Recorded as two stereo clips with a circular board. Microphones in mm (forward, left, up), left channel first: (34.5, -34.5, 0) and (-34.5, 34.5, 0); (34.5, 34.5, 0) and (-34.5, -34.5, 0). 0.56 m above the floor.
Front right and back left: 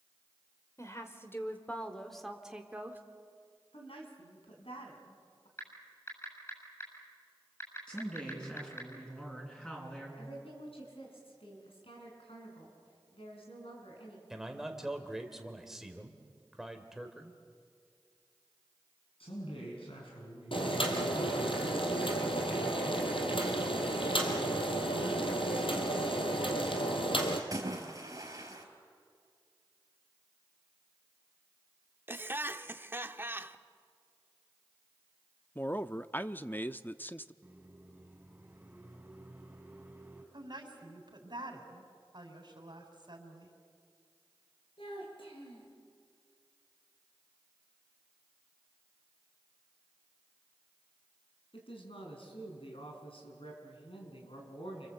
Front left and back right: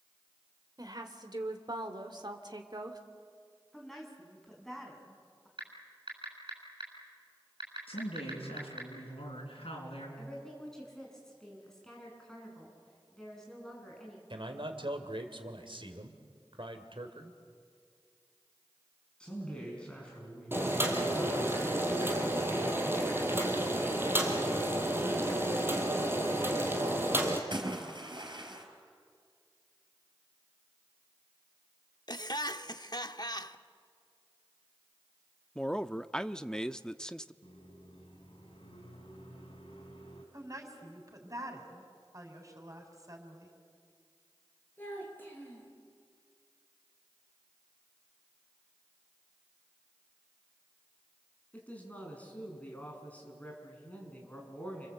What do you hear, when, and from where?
0.8 s a woman speaking: 95° right, 2.5 m; by 3.0 s 165° right, 1.8 m
3.7 s a woman speaking: 45° right, 5 m
5.6 s typing on a keyboard: 105° right, 7.5 m
7.9 s a man speaking: 35° left, 7 m
10.2 s a woman speaking: 40° right, 7.5 m
14.3 s a man speaking: 140° right, 2.5 m
19.2 s a man speaking: 35° right, 6 m
20.5 s boiling: 70° right, 3.5 m
27.5 s a splash: 175° right, 4 m
32.1 s laughter: 75° left, 1.0 m
35.5 s a man speaking: 25° right, 0.6 m
37.4 s a microwave: 60° left, 5 m
40.3 s a woman speaking: 170° left, 4.5 m
44.8 s a child speaking: 25° right, 8 m
51.5 s a man speaking: 30° right, 6 m